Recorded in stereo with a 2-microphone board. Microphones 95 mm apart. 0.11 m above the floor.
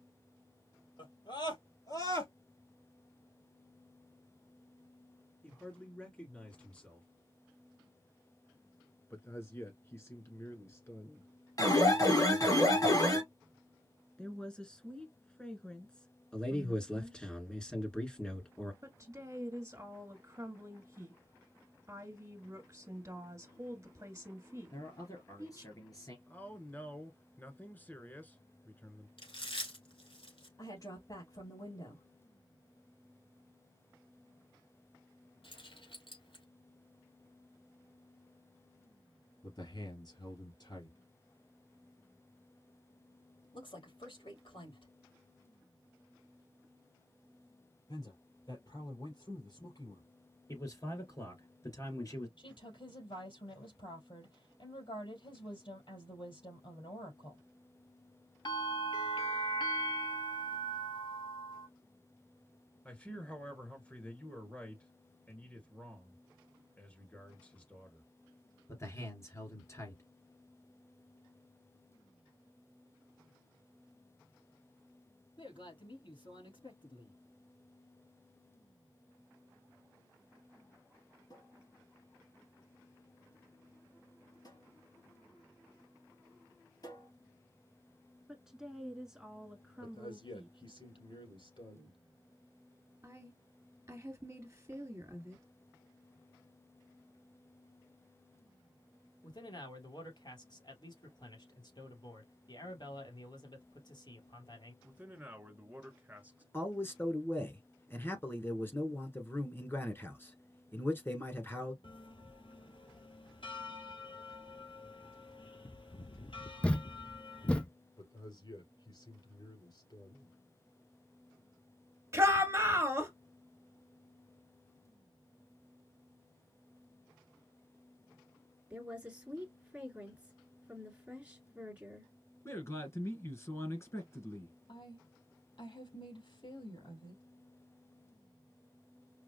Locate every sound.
1.0 s a scream: 60° left (ahead or behind), 2.5 m; by 2.3 s 35° left (ahead or behind), 1.9 m
5.4 s a man speaking: 15° left (ahead or behind), 1.6 m
9.1 s a man speaking: 30° left (ahead or behind), 1.4 m
11.6 s an alarm: 40° left (ahead or behind), 3 m
14.2 s a woman speaking: 10° left (ahead or behind), 1.1 m
16.3 s a man speaking: 10° left (ahead or behind), 1.5 m
18.8 s a woman speaking: 30° right (ahead or behind), 1.9 m
24.7 s a man speaking: 40° left (ahead or behind), 2 m
26.3 s a man speaking: 20° left (ahead or behind), 1.1 m
29.2 s chewing: 70° left (ahead or behind), 3 m
30.6 s a woman speaking: 50° left (ahead or behind), 2.5 m
35.4 s keys jangling: 70° left (ahead or behind), 2 m
39.4 s a man speaking: 55° left (ahead or behind), 2 m
43.5 s a woman speaking: 65° left (ahead or behind), 3.5 m
47.9 s a man speaking: 55° left (ahead or behind), 3 m
50.5 s a man speaking: 40° left (ahead or behind), 2 m
52.4 s a woman speaking: 65° left (ahead or behind), 4 m
58.5 s a bell: 60° left (ahead or behind), 2 m
62.9 s a man speaking: 15° left (ahead or behind), 1.6 m
68.7 s a man speaking: 35° left (ahead or behind), 2.5 m
75.4 s a man speaking: 65° left (ahead or behind), 3 m
81.3 s a cupboard door: 45° left (ahead or behind), 2.5 m
88.3 s a woman speaking: 5° right (ahead or behind), 1.1 m
89.8 s a man speaking: 65° left (ahead or behind), 3.5 m
93.0 s a woman speaking: 35° right (ahead or behind), 1.9 m
99.2 s a man speaking: 55° left (ahead or behind), 2.5 m
104.8 s a man speaking: 20° right (ahead or behind), 1.3 m
106.5 s a man speaking: 25° left (ahead or behind), 1.1 m
111.8 s a bell: 65° left (ahead or behind), 0.9 m
116.6 s a thud: 15° left (ahead or behind), 0.5 m
118.0 s a man speaking: 55° left (ahead or behind), 2.5 m
122.1 s a shout: 30° right (ahead or behind), 1.9 m
128.7 s a woman speaking: 15° right (ahead or behind), 1.9 m
132.4 s a man speaking: 30° left (ahead or behind), 1.5 m
134.7 s a woman speaking: 60° left (ahead or behind), 3 m